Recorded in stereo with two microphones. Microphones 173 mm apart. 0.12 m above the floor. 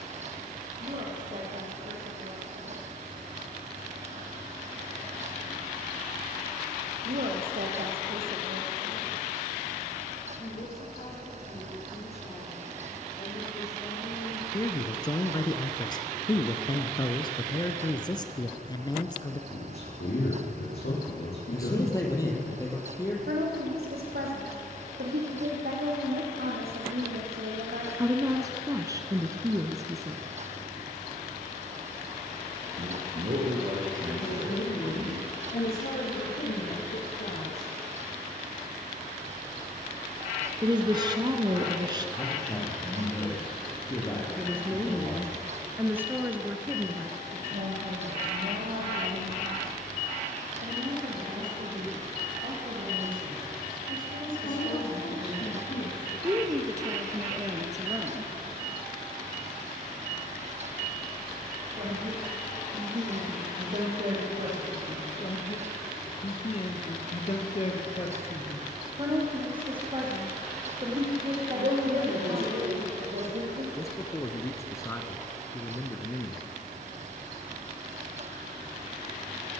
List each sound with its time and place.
0.8 s a woman speaking: 50° right (ahead or behind), 6.5 m; by 2.8 s 70° right (ahead or behind), 5 m
7.0 s a woman speaking: 65° right (ahead or behind), 3.5 m
10.4 s a woman speaking: 40° left (ahead or behind), 6.5 m
14.5 s a man speaking: 25° left (ahead or behind), 1.2 m
19.5 s a man speaking: 80° left, 8 m
21.5 s a man speaking: 20° left (ahead or behind), 3.5 m
23.3 s a woman speaking: 75° right (ahead or behind), 5.5 m
27.9 s a woman speaking: 20° right (ahead or behind), 1.2 m
32.8 s a man speaking: 50° right (ahead or behind), 5 m
34.2 s a woman speaking: 75° left (ahead or behind), 9.5 m
40.6 s a woman speaking: 25° right (ahead or behind), 1.5 m
42.2 s a man speaking: 25° left (ahead or behind), 3.5 m
44.4 s a woman speaking: 10° right (ahead or behind), 1.6 m
47.3 s a woman speaking: 60° right (ahead or behind), 6.5 m
50.6 s a woman speaking: 55° right (ahead or behind), 6.5 m
54.4 s a woman speaking: 50° left (ahead or behind), 9.5 m
56.2 s a woman speaking: 20° right (ahead or behind), 1.8 m
61.8 s a man speaking: 50° right (ahead or behind), 7 m
65.2 s a man speaking: 40° left (ahead or behind), 2.5 m
69.0 s a woman speaking: 30° right (ahead or behind), 4 m
71.5 s a man speaking: 75° right (ahead or behind), 8.5 m
73.7 s a man speaking: 20° left (ahead or behind), 1.3 m